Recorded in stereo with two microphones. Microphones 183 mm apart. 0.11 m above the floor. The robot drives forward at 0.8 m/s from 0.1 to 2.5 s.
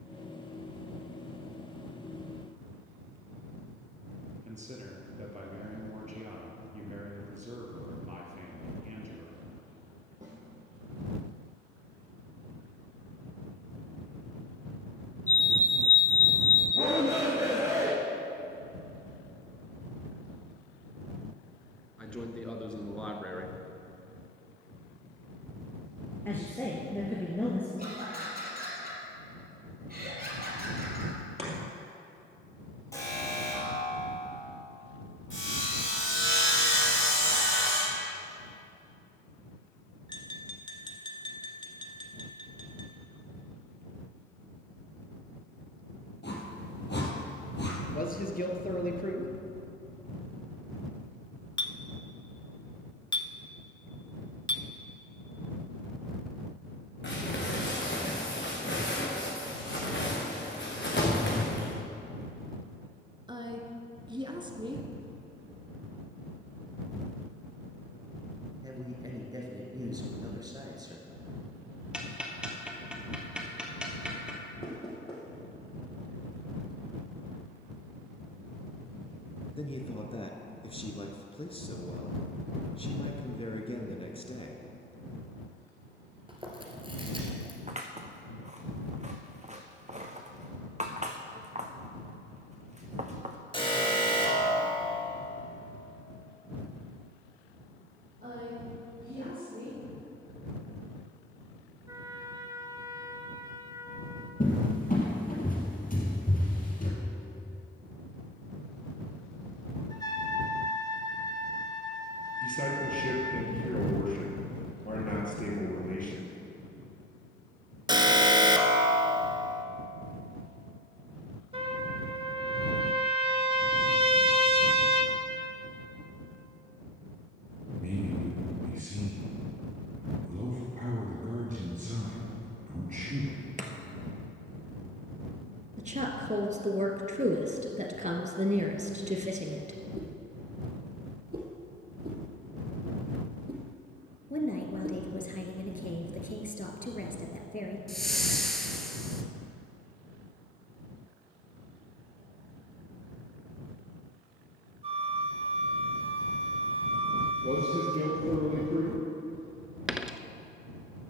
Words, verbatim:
Consider that by marrying Morgiana, you marry the preserver of my family, Angela. I joined the others in the library. As you say, there could be no listening. Was his guilt thoroughly proved? Uh, he asked me. Have we any definite news from the other side, sir? Then he thought that, if she liked the place so well, she might come there again the next day. Uh, he asked me. Discipleship and hero worship are not stable relations. Maybe we see. We'll overpower the guards inside, don't shoot. The chap holds the work truest that comes the nearest to fitting it. One night, while David was hiding in a cave, the king stopped to rest at that very... Was his guilt thoroughly proved?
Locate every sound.
4.4 s a man speaking: 40° right (ahead or behind), 1.9 m
10.2 s a snare drum: 40° right (ahead or behind), 3 m
15.3 s a fire alarm: 40° left (ahead or behind), 3 m
16.7 s a shout: 15° right (ahead or behind), 1.5 m
22.0 s a man speaking: 5° left (ahead or behind), 1.3 m
26.2 s a woman speaking: 10° left (ahead or behind), 1.6 m
27.8 s laughter: 50° right (ahead or behind), 3.5 m
31.4 s chopping: 35° right (ahead or behind), 3 m
32.9 s an alarm: 15° left (ahead or behind), 4 m
35.3 s sawing: 80° left, 4.5 m
40.1 s tapping: 25° left (ahead or behind), 1.2 m
46.2 s a whoosh: 65° left (ahead or behind), 1.8 m
47.9 s a man speaking: 50° left (ahead or behind), 1.5 m
51.6 s a clink: 25° left (ahead or behind), 0.7 m
57.0 s crumpling: 65° left (ahead or behind), 3 m
63.3 s a woman speaking: 25° right (ahead or behind), 1.2 m
68.6 s a man speaking: 20° right (ahead or behind), 1.9 m
71.9 s ticking: 5° right (ahead or behind), 1.6 m
74.6 s knocking: 25° left (ahead or behind), 4 m
79.6 s a man speaking: 30° left (ahead or behind), 1.3 m
86.3 s chewing: 25° right (ahead or behind), 1.6 m
87.7 s scissors: 35° right (ahead or behind), 1.2 m
93.5 s an alarm: 25° left (ahead or behind), 2.5 m
98.2 s a woman speaking: 45° right (ahead or behind), 4.5 m
101.9 s a trumpet: 20° right (ahead or behind), 0.8 m
104.4 s a cupboard door: 45° left (ahead or behind), 3 m
109.9 s a trumpet: 20° left (ahead or behind), 1.3 m
112.4 s a man speaking: 45° left (ahead or behind), 2.5 m
117.9 s an alarm: 25° right (ahead or behind), 0.8 m
121.5 s a trumpet: 30° right (ahead or behind), 1.1 m
127.8 s a man speaking: 40° right (ahead or behind), 1.8 m
133.6 s chopping: 45° right (ahead or behind), 1.2 m
135.8 s a woman speaking: 40° right (ahead or behind), 1.4 m
140.0 s a whoosh: 55° right (ahead or behind), 1.8 m
144.3 s a woman speaking: 45° left (ahead or behind), 1.5 m
147.9 s a whoosh: centre (ahead or behind), 0.9 m
154.8 s a flute: 35° right (ahead or behind), 0.6 m
157.4 s a man speaking: 35° right (ahead or behind), 2 m
159.9 s a dropped coin: 5° right (ahead or behind), 0.5 m